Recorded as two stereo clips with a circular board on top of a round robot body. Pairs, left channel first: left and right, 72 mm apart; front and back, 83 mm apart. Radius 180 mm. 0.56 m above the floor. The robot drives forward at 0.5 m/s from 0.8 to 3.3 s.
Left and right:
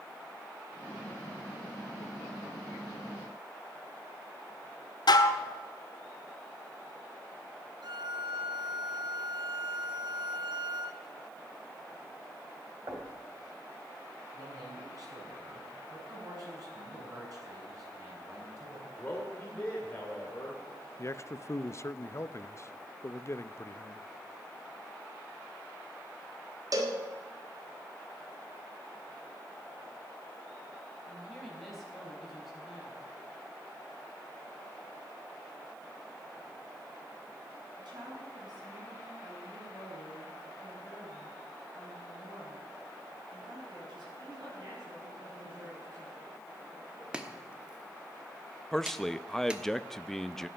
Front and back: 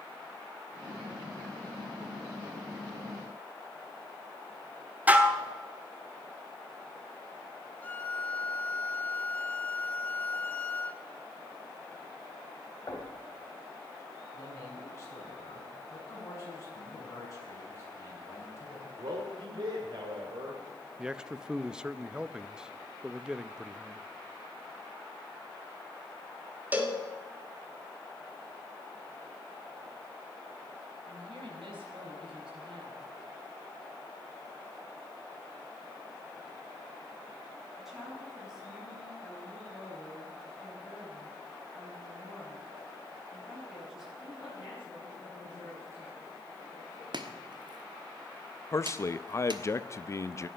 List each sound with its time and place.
5.1 s dishes clattering: 110° left, 1.2 m
7.8 s a violin: 70° right, 1.0 m
12.9 s knocking: 50° right, 3 m
14.3 s a man speaking: 55° right, 5.5 m
19.0 s a man speaking: 160° left, 2.5 m
21.0 s a man speaking: 105° left, 0.7 m
26.7 s a cowbell: 115° right, 2 m
31.1 s a woman speaking: straight behind, 5.5 m
37.8 s a woman speaking: 95° right, 7 m
44.2 s a man speaking: 60° right, 7.5 m
47.1 s chopping: 165° right, 1.4 m
48.7 s a man speaking: 10° left, 0.7 m